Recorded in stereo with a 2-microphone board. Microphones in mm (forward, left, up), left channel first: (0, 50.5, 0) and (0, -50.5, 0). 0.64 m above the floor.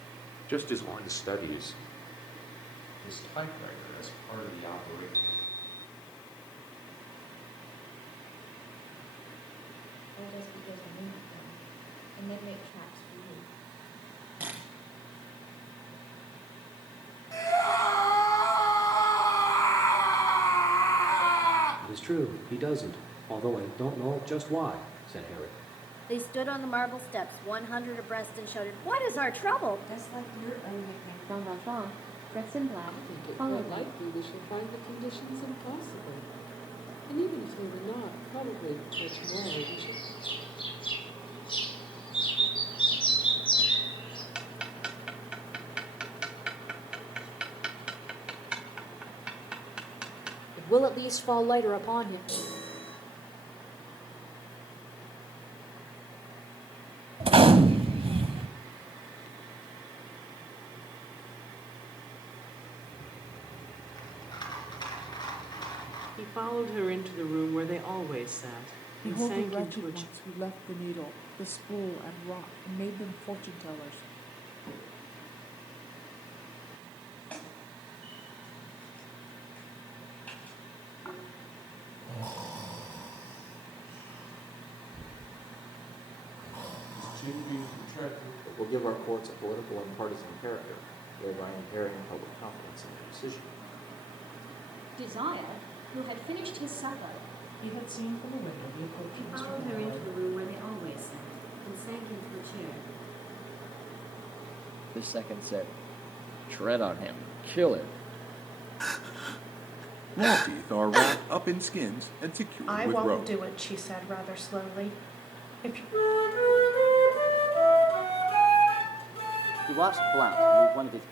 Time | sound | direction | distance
0.5 | a man speaking | 15° left (ahead or behind) | 1.5 m
5.1 | a chime | 30° right (ahead or behind) | 0.7 m
10.2 | a woman speaking | 70° left (ahead or behind) | 3 m
14.4 | a camera shutter | 20° right (ahead or behind) | 7 m
17.3 | a scream | 35° left (ahead or behind) | 5 m
21.8 | a man speaking | 5° right (ahead or behind) | 2.0 m
26.1 | a woman speaking | 20° left (ahead or behind) | 1.3 m
29.9 | a woman speaking | 30° left (ahead or behind) | 4.5 m
31.3 | a woman speaking | 25° right (ahead or behind) | 1.4 m
32.9 | a woman speaking | 65° left (ahead or behind) | 2 m
38.9 | a bird | 60° left (ahead or behind) | 4 m
44.4 | ticking | 10° right (ahead or behind) | 3 m
50.6 | a woman speaking | 35° left (ahead or behind) | 1.5 m
52.3 | a chime | 75° left (ahead or behind) | 4 m
57.2 | a gunshot | 75° right (ahead or behind) | 1.2 m
62.9 | a rattle | 50° left (ahead or behind) | 4.5 m
66.2 | a woman speaking | 10° right (ahead or behind) | 1.9 m
69.0 | a woman speaking | 25° left (ahead or behind) | 1.1 m
74.7 | a crack | 15° left (ahead or behind) | 5 m
81.0 | snoring | 25° left (ahead or behind) | 8 m
87.0 | a man speaking | 50° left (ahead or behind) | 5 m
88.5 | a man speaking | 50° left (ahead or behind) | 2.0 m
95.0 | a man speaking | 70° right (ahead or behind) | 4.5 m
97.6 | a woman speaking | 55° left (ahead or behind) | 3 m
99.2 | a woman speaking | 20° right (ahead or behind) | 7 m
105.0 | a man speaking | 15° right (ahead or behind) | 0.8 m
108.8 | crying | 5° left (ahead or behind) | 1.2 m
110.2 | a man speaking | 20° right (ahead or behind) | 0.9 m
112.7 | a woman speaking | 5° left (ahead or behind) | 3 m
115.9 | a flute | 80° left | 5.5 m
119.7 | a man speaking | 40° right (ahead or behind) | 1.1 m